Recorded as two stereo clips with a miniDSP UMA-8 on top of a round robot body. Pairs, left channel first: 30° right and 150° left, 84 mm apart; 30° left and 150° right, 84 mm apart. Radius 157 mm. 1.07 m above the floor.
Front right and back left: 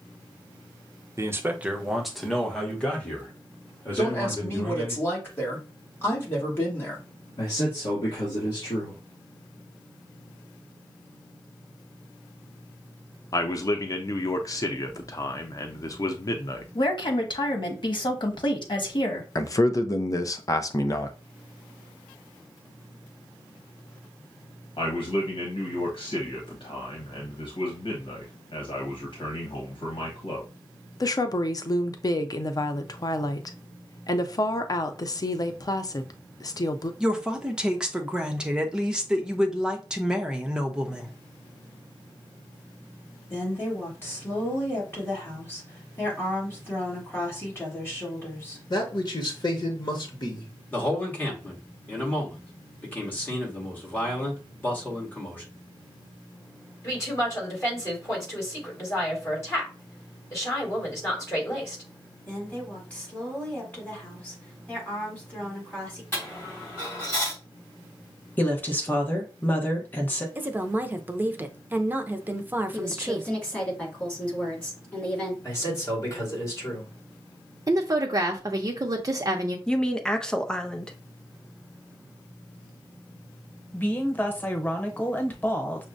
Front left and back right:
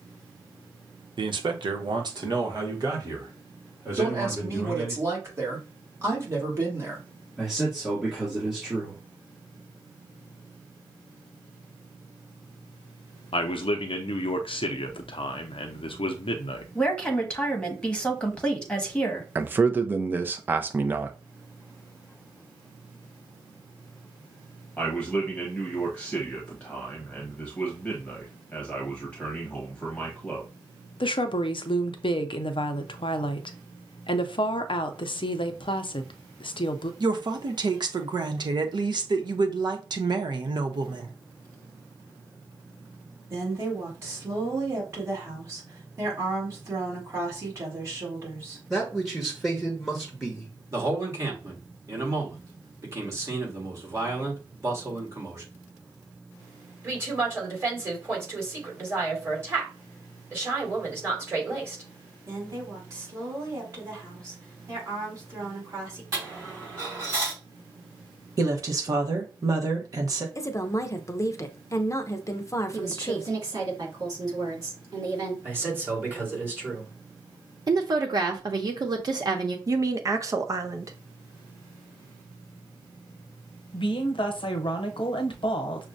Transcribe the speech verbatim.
The inspector wants to know how you got here. Has Don't ask me what it's like there. I've never been there. I said so because it is true. I was living in New York City at the time, and this was midnight. Where can retirement be so complete as here? And further than this, ask me not. I was living in New York City at the time, and this was midnight, as I was returning home from my club. The shrubberies loomed big in the violet twilight, and afar out the sea lay placid, steel blue. Your father takes for granted, at least, that you would like to marry a nobleman. Then they walked slowly up to the house, their arms thrown across each other's shoulders. That which is fated must be. The whole encampment, in a moment, became a scene of the most violent bustle and commotion. To be too much on the defensive points to a secret desire for attack. The shy woman is not straight-laced. Then they walked slowly up to the house, their arms thrown across each other. He left his father, mother, and son. Isabel might have believed it, and not have been far from the truth. He was and excited by Coulson's words, and the event. I said so because it is true. In the photograph of a Eucalyptus Avenue. You mean Axel Island. Being thus ironical and bald,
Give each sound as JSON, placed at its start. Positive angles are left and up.
{"t": 1.2, "sound": "a man speaking", "azimuth_deg": -160, "distance_m": 0.8}
{"t": 4.0, "sound": "a woman speaking", "azimuth_deg": -95, "distance_m": 1.6}
{"t": 7.4, "sound": "a man speaking", "azimuth_deg": -70, "distance_m": 2.5}
{"t": 13.3, "sound": "a man speaking", "azimuth_deg": 20, "distance_m": 0.5}
{"t": 16.8, "sound": "a woman speaking", "azimuth_deg": -45, "distance_m": 1.2}
{"t": 19.4, "sound": "a man speaking", "azimuth_deg": -80, "distance_m": 0.5}
{"t": 24.8, "sound": "a man speaking", "azimuth_deg": -45, "distance_m": 1.1}
{"t": 31.0, "sound": "a woman speaking", "azimuth_deg": 15, "distance_m": 0.5}
{"t": 37.0, "sound": "a woman speaking", "azimuth_deg": -130, "distance_m": 0.9}
{"t": 43.3, "sound": "a woman speaking", "azimuth_deg": -95, "distance_m": 1.8}
{"t": 48.7, "sound": "a man speaking", "azimuth_deg": -60, "distance_m": 1.2}
{"t": 50.7, "sound": "a man speaking", "azimuth_deg": -100, "distance_m": 1.7}
{"t": 56.8, "sound": "a woman speaking", "azimuth_deg": -85, "distance_m": 3.0}
{"t": 62.3, "sound": "a woman speaking", "azimuth_deg": -100, "distance_m": 2.5}
{"t": 66.1, "sound": "a dropped coin", "azimuth_deg": -95, "distance_m": 3.0}
{"t": 68.4, "sound": "a woman speaking", "azimuth_deg": -100, "distance_m": 1.1}
{"t": 70.3, "sound": "a woman speaking", "azimuth_deg": 80, "distance_m": 0.5}
{"t": 72.7, "sound": "a woman speaking", "azimuth_deg": -105, "distance_m": 2.5}
{"t": 75.4, "sound": "a man speaking", "azimuth_deg": -85, "distance_m": 2.0}
{"t": 77.7, "sound": "a woman speaking", "azimuth_deg": -170, "distance_m": 0.8}
{"t": 79.7, "sound": "a woman speaking", "azimuth_deg": -110, "distance_m": 0.8}
{"t": 83.7, "sound": "a woman speaking", "azimuth_deg": 40, "distance_m": 0.9}